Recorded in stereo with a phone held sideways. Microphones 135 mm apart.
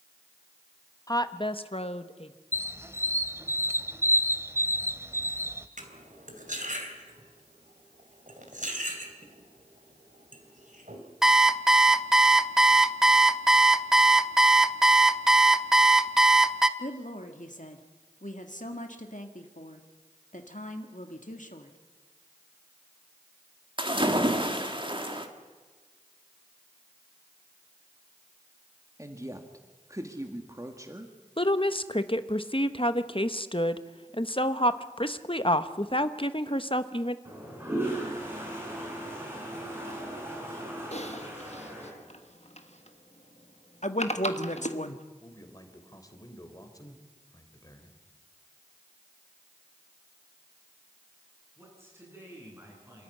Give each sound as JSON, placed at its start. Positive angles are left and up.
{"t": 1.1, "sound": "a woman speaking", "side_deg": 25, "distance_m": 1.2}
{"t": 2.5, "sound": "a squeak", "side_deg": -20, "distance_m": 1.2}
{"t": 5.8, "sound": "cutlery clinking", "side_deg": -75, "distance_m": 3.0}
{"t": 11.2, "sound": "an alarm clock", "side_deg": -5, "distance_m": 0.8}
{"t": 16.8, "sound": "a woman speaking", "side_deg": 70, "distance_m": 1.8}
{"t": 23.8, "sound": "a splash", "side_deg": -40, "distance_m": 2.0}
{"t": 29.0, "sound": "a woman speaking", "side_deg": -25, "distance_m": 1.7}
{"t": 31.4, "sound": "a woman speaking", "side_deg": 40, "distance_m": 1.0}
{"t": 37.2, "sound": "a toilet flushing", "side_deg": -15, "distance_m": 6.5}
{"t": 40.9, "sound": "typing on a keyboard", "side_deg": 55, "distance_m": 1.5}
{"t": 43.8, "sound": "a man speaking", "side_deg": 65, "distance_m": 1.5}
{"t": 45.2, "sound": "a man speaking", "side_deg": 25, "distance_m": 3.0}
{"t": 51.6, "sound": "a man speaking", "side_deg": -20, "distance_m": 8.5}